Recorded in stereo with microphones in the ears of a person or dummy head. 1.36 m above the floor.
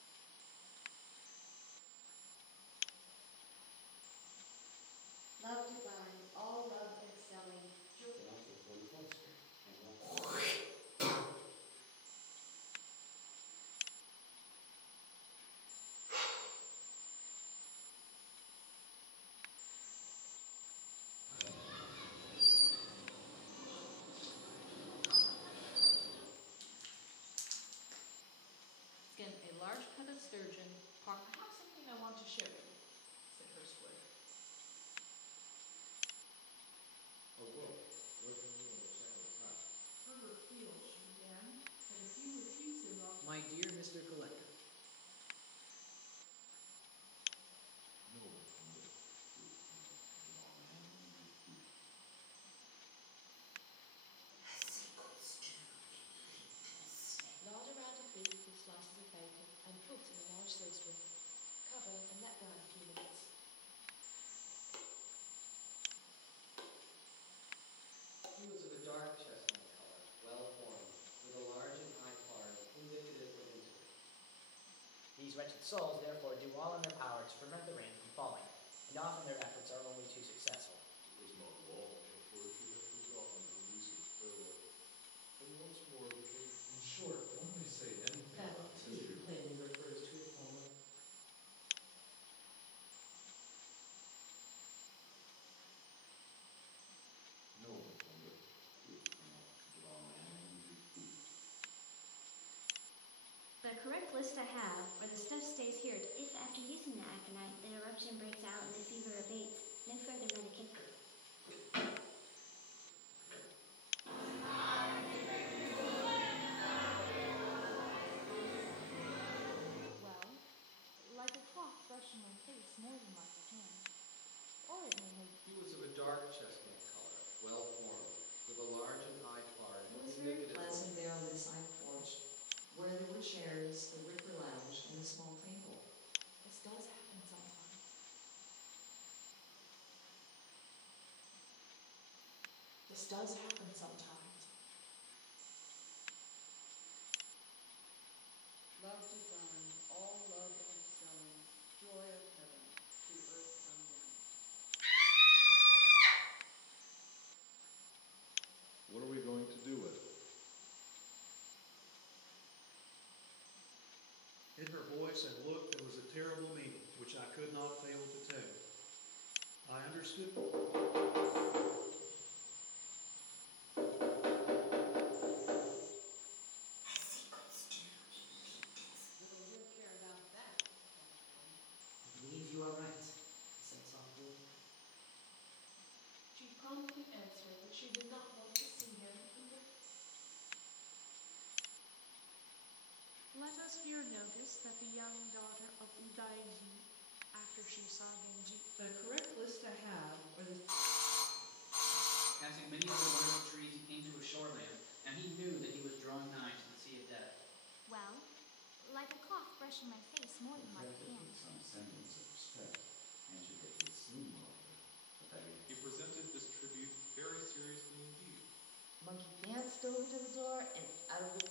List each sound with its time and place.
5.4 s a woman speaking: 15° right (ahead or behind), 2.5 m; by 8.1 s 70° right (ahead or behind), 2.5 m
8.2 s a man speaking: 30° right (ahead or behind), 4 m
10.0 s throat clearing: 55° right (ahead or behind), 4 m
16.1 s breathing: 50° right (ahead or behind), 0.7 m
21.3 s a squeak: 75° right (ahead or behind), 4 m
26.6 s crushing: 70° right (ahead or behind), 1.2 m
29.1 s a woman speaking: 50° left (ahead or behind), 0.9 m
31.2 s a woman speaking: 25° right (ahead or behind), 1.4 m
37.4 s a man speaking: 65° right (ahead or behind), 1.0 m
40.1 s a woman speaking: 65° right (ahead or behind), 1.8 m
43.2 s a man speaking: 60° right (ahead or behind), 0.9 m
48.0 s a man speaking: 50° right (ahead or behind), 1.5 m
54.4 s whispering: 80° right, 2 m
57.4 s a woman speaking: 25° left (ahead or behind), 1.2 m
63.0 s chopping: 85° right, 1.1 m
68.4 s a man speaking: 80° right, 4 m
75.2 s a man speaking: 20° left (ahead or behind), 1.1 m
81.0 s a man speaking: 55° right (ahead or behind), 1.9 m
86.7 s a man speaking: 55° right (ahead or behind), 3 m
88.3 s a woman speaking: 45° right (ahead or behind), 3.5 m
97.5 s a man speaking: 15° right (ahead or behind), 1.5 m
103.6 s a woman speaking: 80° right, 1.0 m
106.2 s a woman speaking: 5° right (ahead or behind), 1.4 m
110.7 s a drawer: 35° right (ahead or behind), 4 m
114.1 s singing: 35° right (ahead or behind), 1.9 m
120.0 s a woman speaking: 25° right (ahead or behind), 0.5 m
125.5 s a man speaking: 70° right (ahead or behind), 1.3 m
129.9 s a woman speaking: 70° right (ahead or behind), 2 m
136.4 s a woman speaking: 60° left (ahead or behind), 1.0 m
142.9 s a woman speaking: 80° right, 1.9 m
148.8 s a woman speaking: 5° right (ahead or behind), 1.1 m
154.8 s a scream: 50° right (ahead or behind), 3.5 m
158.9 s a man speaking: 25° left (ahead or behind), 0.8 m
164.6 s a man speaking: 50° right (ahead or behind), 1.0 m
170.4 s knocking: 30° right (ahead or behind), 1.4 m
176.8 s whispering: 70° right (ahead or behind), 3 m
179.2 s a woman speaking: 70° right (ahead or behind), 1.5 m
182.0 s a man speaking: 90° right, 1.8 m
186.3 s a woman speaking: 85° right, 4 m
188.6 s scissors: 70° left (ahead or behind), 0.9 m
193.3 s a woman speaking: 70° right (ahead or behind), 0.6 m
198.8 s a woman speaking: 45° right (ahead or behind), 1.0 m
200.7 s a doorbell: 10° left (ahead or behind), 0.7 m
202.4 s a man speaking: 45° right (ahead or behind), 3 m
207.9 s a woman speaking: 75° left (ahead or behind), 0.7 m
210.6 s a man speaking: 25° right (ahead or behind), 3 m
215.7 s a man speaking: 45° right (ahead or behind), 2 m
219.0 s a woman speaking: 25° right (ahead or behind), 1.3 m